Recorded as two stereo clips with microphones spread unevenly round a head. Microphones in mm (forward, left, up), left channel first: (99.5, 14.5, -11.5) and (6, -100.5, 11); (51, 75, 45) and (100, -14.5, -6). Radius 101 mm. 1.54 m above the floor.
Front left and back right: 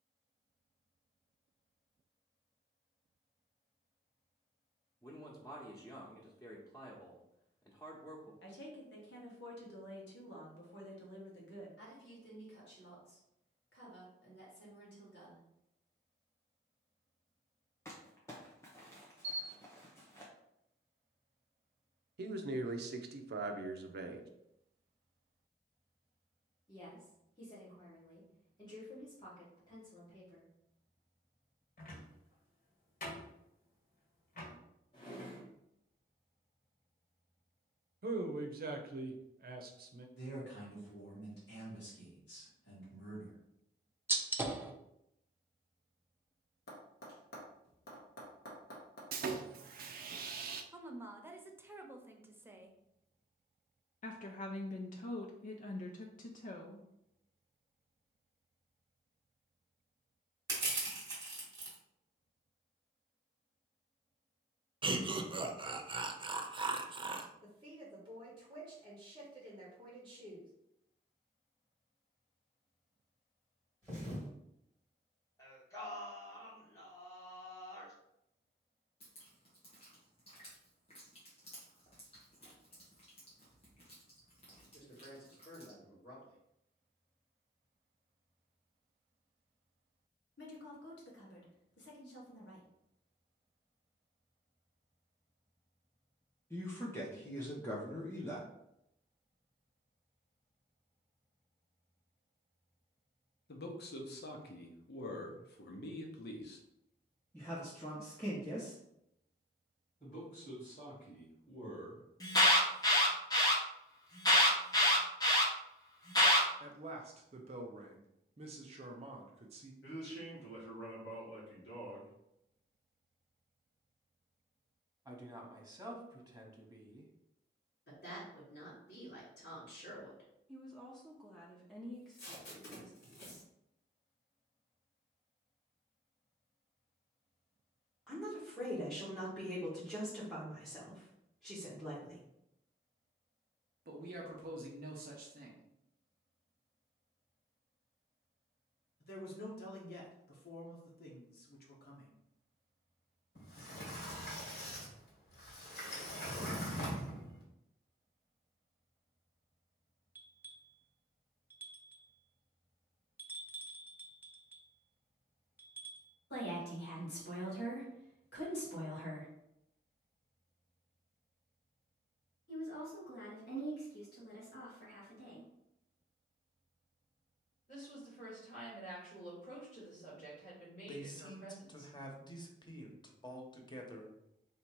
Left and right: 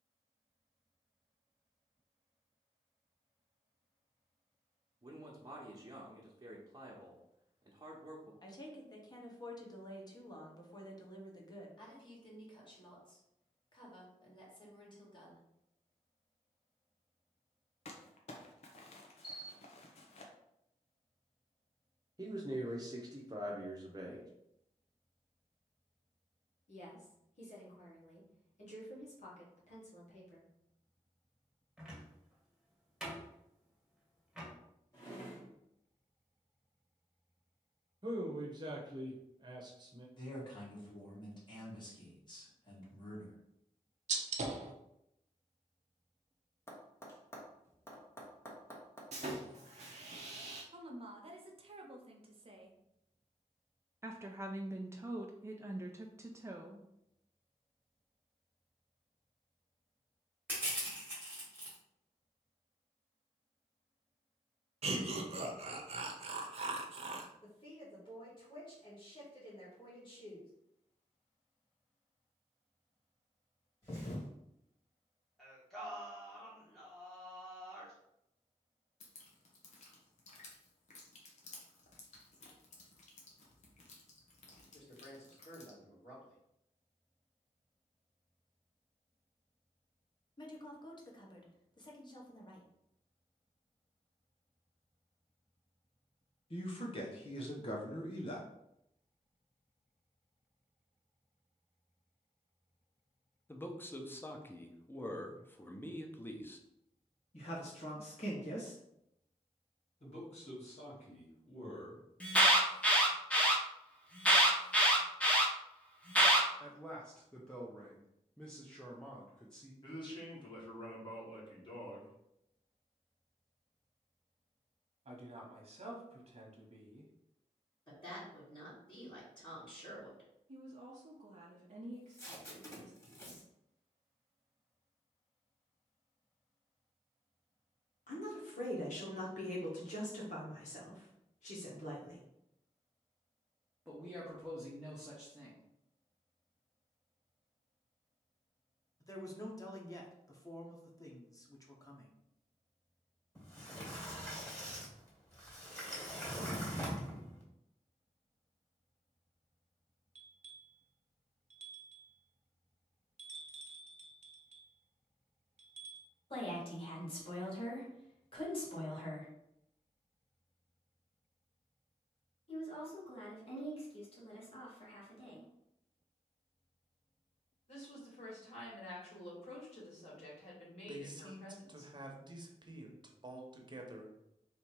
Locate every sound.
5.0 s a man speaking: 20° right, 1.0 m
8.4 s a woman speaking: 70° left, 1.1 m
11.8 s a woman speaking: 85° left, 2.0 m
17.9 s crumpling: 130° left, 0.5 m
19.2 s a camera shutter: straight behind, 1.1 m
22.2 s a man speaking: 120° right, 0.6 m
26.7 s a woman speaking: 125° left, 1.4 m
31.8 s a cupboard door: 50° left, 1.7 m
34.9 s a drawer: 110° left, 1.8 m
38.0 s a man speaking: 105° right, 0.8 m
40.2 s a man speaking: 85° left, 1.8 m
44.1 s a gunshot: 55° right, 0.7 m
46.7 s tapping: 75° left, 1.1 m
49.1 s sawing: 110° right, 0.5 m
50.7 s a woman speaking: 50° right, 0.9 m
54.0 s a woman speaking: 15° left, 0.5 m
60.5 s crushing: 165° right, 1.5 m
64.8 s laughter: 70° right, 0.8 m
67.4 s a woman speaking: 170° left, 1.1 m
73.8 s a thud: 140° left, 1.8 m
75.4 s singing: 120° left, 1.2 m
79.0 s dripping: 115° left, 1.0 m
84.7 s a man speaking: 110° left, 2.0 m
90.4 s a woman speaking: 75° left, 1.2 m
96.5 s a man speaking: 130° left, 0.8 m
103.5 s a man speaking: 45° left, 0.8 m
107.3 s a man speaking: 130° left, 1.7 m
110.0 s a man speaking: 115° left, 2 m
112.2 s an alarm: 15° left, 1.1 m
116.6 s a man speaking: 175° right, 0.6 m
119.8 s a man speaking: 75° left, 1.7 m
125.0 s a man speaking: 55° right, 1.0 m
127.9 s a woman speaking: 80° left, 1.9 m
130.5 s a woman speaking: 45° right, 0.7 m
131.9 s tape being pulled: 60° left, 2 m
138.1 s a woman speaking: 140° left, 1.3 m
143.8 s a man speaking: 155° right, 0.8 m
149.0 s a man speaking: 55° left, 1.2 m
153.3 s a sliding door: 70° left, 2.5 m
160.2 s a bell: 50° right, 0.7 m
166.3 s a woman speaking: 90° left, 2.0 m
172.5 s a woman speaking: 95° left, 1.7 m
177.7 s a woman speaking: 110° left, 2 m
180.9 s a man speaking: 10° right, 1.1 m